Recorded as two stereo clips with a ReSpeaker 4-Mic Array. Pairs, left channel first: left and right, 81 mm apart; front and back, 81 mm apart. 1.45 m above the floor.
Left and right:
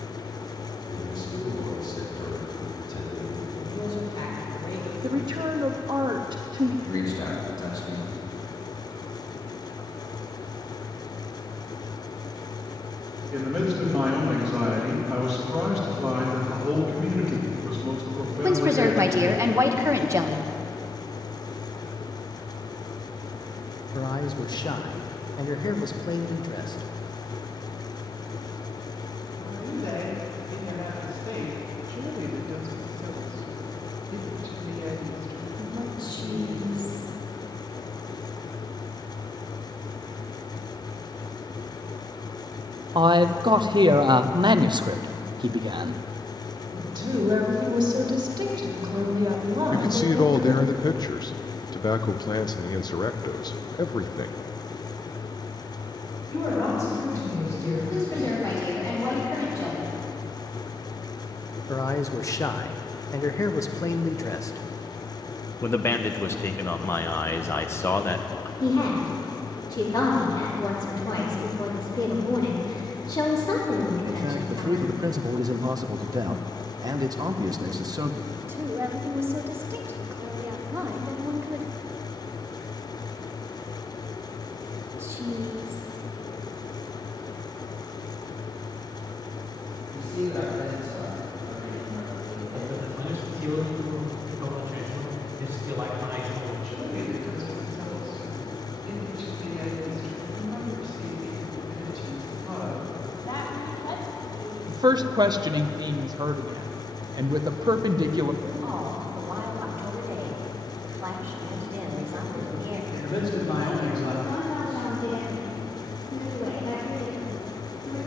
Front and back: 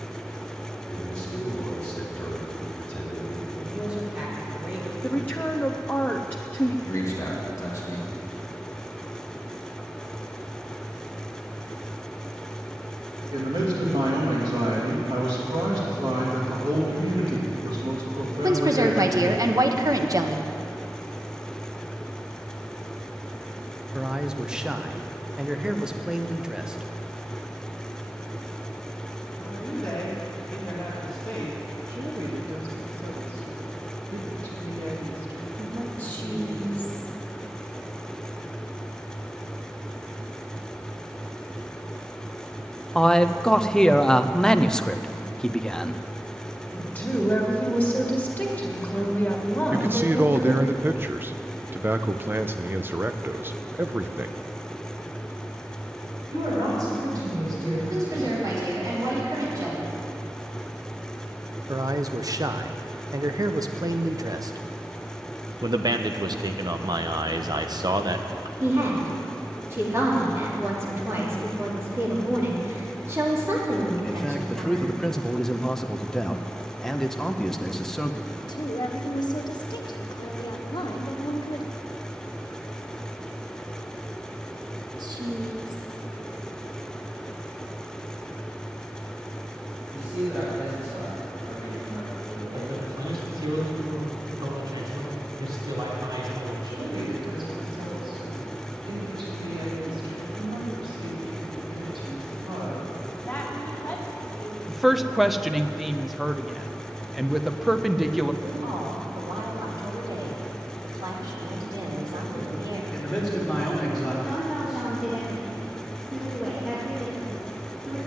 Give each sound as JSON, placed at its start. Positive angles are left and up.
{"t": 0.9, "sound": "a man speaking", "azimuth_deg": 75, "distance_m": 3.5}
{"t": 3.5, "sound": "a man speaking", "azimuth_deg": 105, "distance_m": 3.5}
{"t": 5.0, "sound": "a woman speaking", "azimuth_deg": -70, "distance_m": 0.6}
{"t": 6.8, "sound": "a man speaking", "azimuth_deg": 50, "distance_m": 2.5}
{"t": 13.3, "sound": "a man speaking", "azimuth_deg": -175, "distance_m": 2.5}
{"t": 18.4, "sound": "a woman speaking", "azimuth_deg": -140, "distance_m": 1.0}
{"t": 23.9, "sound": "a man speaking", "azimuth_deg": 100, "distance_m": 0.8}
{"t": 29.4, "sound": "a man speaking", "azimuth_deg": 80, "distance_m": 2.5}
{"t": 31.9, "sound": "a woman speaking", "azimuth_deg": -145, "distance_m": 1.6}
{"t": 36.0, "sound": "a woman speaking", "azimuth_deg": 65, "distance_m": 1.9}
{"t": 43.0, "sound": "a man speaking", "azimuth_deg": -80, "distance_m": 0.5}
{"t": 46.7, "sound": "a woman speaking", "azimuth_deg": -65, "distance_m": 1.8}
{"t": 49.7, "sound": "a man speaking", "azimuth_deg": 120, "distance_m": 0.6}
{"t": 56.3, "sound": "a woman speaking", "azimuth_deg": 140, "distance_m": 6.0}
{"t": 57.9, "sound": "a woman speaking", "azimuth_deg": 140, "distance_m": 5.5}
{"t": 61.7, "sound": "a man speaking", "azimuth_deg": 140, "distance_m": 0.8}
{"t": 65.6, "sound": "a man speaking", "azimuth_deg": 145, "distance_m": 0.8}
{"t": 68.6, "sound": "a woman speaking", "azimuth_deg": 125, "distance_m": 2.5}
{"t": 74.0, "sound": "a man speaking", "azimuth_deg": -85, "distance_m": 0.6}
{"t": 78.3, "sound": "a woman speaking", "azimuth_deg": -30, "distance_m": 1.3}
{"t": 85.0, "sound": "a woman speaking", "azimuth_deg": -145, "distance_m": 1.4}
{"t": 89.9, "sound": "a man speaking", "azimuth_deg": 125, "distance_m": 5.0}
{"t": 92.5, "sound": "a man speaking", "azimuth_deg": -150, "distance_m": 3.0}
{"t": 96.6, "sound": "a woman speaking", "azimuth_deg": 180, "distance_m": 5.5}
{"t": 103.2, "sound": "a woman speaking", "azimuth_deg": 75, "distance_m": 3.0}
{"t": 104.7, "sound": "a woman speaking", "azimuth_deg": -90, "distance_m": 0.6}
{"t": 108.4, "sound": "a woman speaking", "azimuth_deg": -150, "distance_m": 2.5}
{"t": 112.9, "sound": "a man speaking", "azimuth_deg": 80, "distance_m": 4.0}
{"t": 114.2, "sound": "a woman speaking", "azimuth_deg": 100, "distance_m": 2.0}